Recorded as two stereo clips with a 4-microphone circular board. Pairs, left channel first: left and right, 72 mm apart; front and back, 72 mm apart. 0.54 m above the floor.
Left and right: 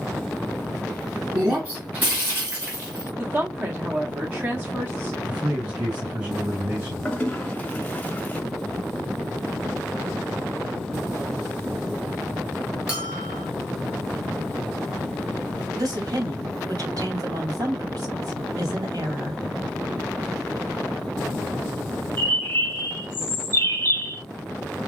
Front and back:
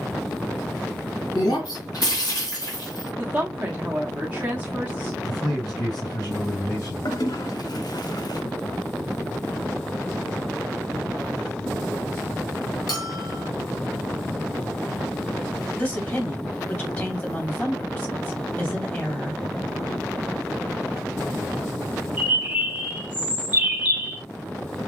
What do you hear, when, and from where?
1.4 s breaking glass: 25° right, 3 m
3.2 s a woman speaking: 130° right, 1.4 m
5.2 s a man speaking: 20° right, 4 m
7.0 s a toilet flushing: 20° left, 0.9 m
12.9 s a bell: 15° right, 3 m
15.8 s a woman speaking: 60° right, 2.5 m
22.2 s a bird: 125° left, 1.5 m